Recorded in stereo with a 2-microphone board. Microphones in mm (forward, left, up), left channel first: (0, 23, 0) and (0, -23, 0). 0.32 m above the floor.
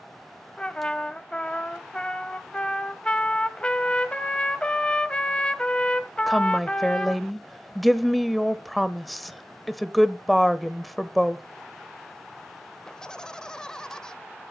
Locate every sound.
0.6 s a trumpet: 25° left (ahead or behind), 0.8 m
6.3 s a woman speaking: centre (ahead or behind), 0.9 m
12.8 s laughter: 15° left (ahead or behind), 0.9 m